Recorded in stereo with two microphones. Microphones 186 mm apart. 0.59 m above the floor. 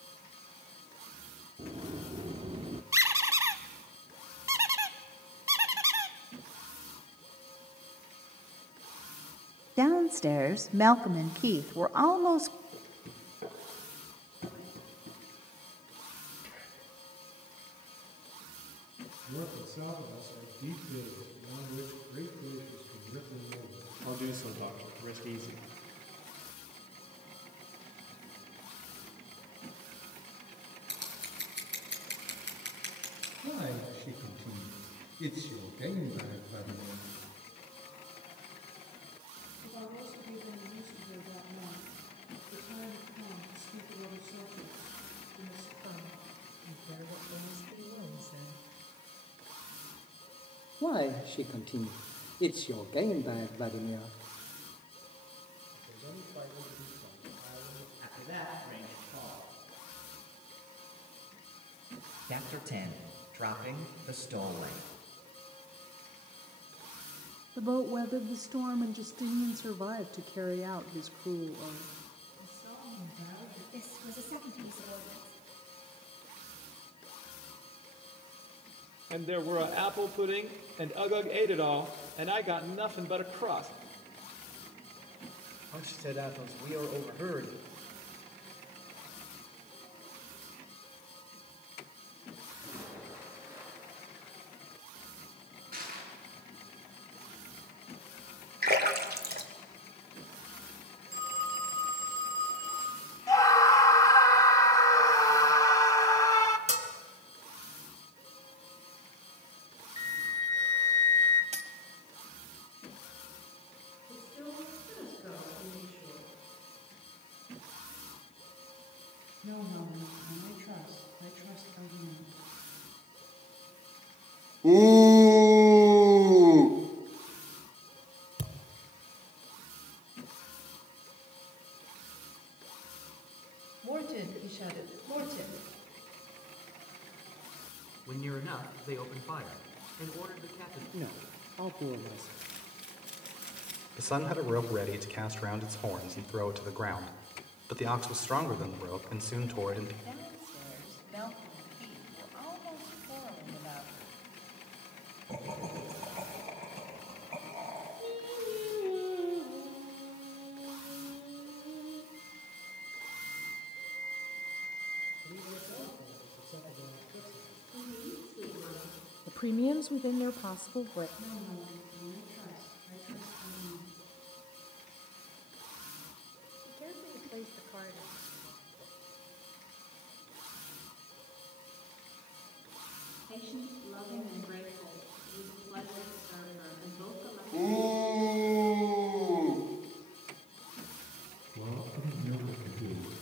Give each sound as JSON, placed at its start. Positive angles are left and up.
{"t": 1.6, "sound": "a sliding door", "side_deg": -30, "distance_m": 0.6}
{"t": 2.9, "sound": "a squeak", "side_deg": -15, "distance_m": 0.8}
{"t": 9.8, "sound": "a woman speaking", "side_deg": -15, "distance_m": 0.7}
{"t": 12.7, "sound": "knocking", "side_deg": -55, "distance_m": 4.0}
{"t": 16.4, "sound": "whispering", "side_deg": -5, "distance_m": 2.5}
{"t": 19.3, "sound": "a man speaking", "side_deg": -65, "distance_m": 7.0}
{"t": 24.0, "sound": "a man speaking", "side_deg": -50, "distance_m": 4.5}
{"t": 30.9, "sound": "scissors", "side_deg": -75, "distance_m": 5.0}
{"t": 33.4, "sound": "a man speaking", "side_deg": -75, "distance_m": 5.5}
{"t": 39.6, "sound": "a woman speaking", "side_deg": -45, "distance_m": 8.0}
{"t": 45.8, "sound": "a woman speaking", "side_deg": -65, "distance_m": 3.0}
{"t": 50.8, "sound": "a man speaking", "side_deg": 25, "distance_m": 1.3}
{"t": 55.7, "sound": "a man speaking", "side_deg": -70, "distance_m": 4.0}
{"t": 58.0, "sound": "a man speaking", "side_deg": -70, "distance_m": 6.0}
{"t": 62.3, "sound": "a man speaking", "side_deg": -65, "distance_m": 3.5}
{"t": 67.6, "sound": "a woman speaking", "side_deg": -20, "distance_m": 0.9}
{"t": 72.4, "sound": "a woman speaking", "side_deg": -80, "distance_m": 5.5}
{"t": 73.7, "sound": "a woman speaking", "side_deg": -60, "distance_m": 4.5}
{"t": 79.1, "sound": "a man speaking", "side_deg": -40, "distance_m": 1.3}
{"t": 85.7, "sound": "a man speaking", "side_deg": -15, "distance_m": 2.5}
{"t": 92.5, "sound": "a splash", "side_deg": -15, "distance_m": 9.0}
{"t": 95.7, "sound": "crushing", "side_deg": -55, "distance_m": 5.5}
{"t": 98.6, "sound": "a splash", "side_deg": -60, "distance_m": 2.5}
{"t": 101.1, "sound": "a phone ringing", "side_deg": -50, "distance_m": 7.0}
{"t": 103.3, "sound": "a scream", "side_deg": 20, "distance_m": 1.6}
{"t": 106.7, "sound": "a bell", "side_deg": -40, "distance_m": 3.0}
{"t": 110.0, "sound": "a flute", "side_deg": -20, "distance_m": 1.5}
{"t": 111.5, "sound": "a dropped coin", "side_deg": -40, "distance_m": 1.7}
{"t": 114.1, "sound": "a woman speaking", "side_deg": 0, "distance_m": 8.5}
{"t": 119.4, "sound": "a woman speaking", "side_deg": -65, "distance_m": 5.5}
{"t": 124.6, "sound": "a shout", "side_deg": -20, "distance_m": 1.3}
{"t": 128.4, "sound": "a thud", "side_deg": -45, "distance_m": 1.8}
{"t": 133.8, "sound": "a woman speaking", "side_deg": -55, "distance_m": 3.5}
{"t": 138.1, "sound": "a man speaking", "side_deg": 10, "distance_m": 2.5}
{"t": 140.9, "sound": "a man speaking", "side_deg": -45, "distance_m": 0.9}
{"t": 142.4, "sound": "crumpling", "side_deg": -5, "distance_m": 2.5}
{"t": 144.0, "sound": "a man speaking", "side_deg": -5, "distance_m": 2.0}
{"t": 150.1, "sound": "a woman speaking", "side_deg": -5, "distance_m": 4.0}
{"t": 155.3, "sound": "laughter", "side_deg": -40, "distance_m": 4.5}
{"t": 158.0, "sound": "singing", "side_deg": -35, "distance_m": 4.0}
{"t": 162.1, "sound": "a flute", "side_deg": -70, "distance_m": 4.5}
{"t": 165.2, "sound": "a man speaking", "side_deg": -65, "distance_m": 8.5}
{"t": 167.7, "sound": "a woman speaking", "side_deg": -5, "distance_m": 7.0}
{"t": 169.3, "sound": "a woman speaking", "side_deg": 25, "distance_m": 0.8}
{"t": 171.2, "sound": "a woman speaking", "side_deg": 5, "distance_m": 10.0}
{"t": 176.7, "sound": "a woman speaking", "side_deg": -25, "distance_m": 2.5}
{"t": 183.3, "sound": "a woman speaking", "side_deg": -10, "distance_m": 8.0}
{"t": 187.5, "sound": "a shout", "side_deg": -5, "distance_m": 3.5}
{"t": 191.6, "sound": "a man speaking", "side_deg": -60, "distance_m": 5.5}